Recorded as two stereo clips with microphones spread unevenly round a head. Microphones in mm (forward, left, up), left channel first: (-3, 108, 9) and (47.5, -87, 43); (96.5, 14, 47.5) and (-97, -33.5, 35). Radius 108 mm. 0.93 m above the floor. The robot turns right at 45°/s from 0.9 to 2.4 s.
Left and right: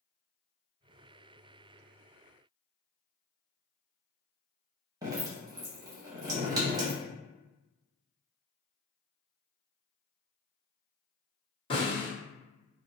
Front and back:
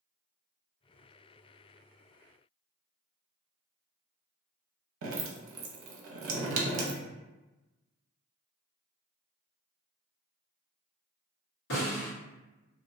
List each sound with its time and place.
5.0 s dripping: 150° right, 0.6 m
11.7 s a snare drum: 40° left, 1.2 m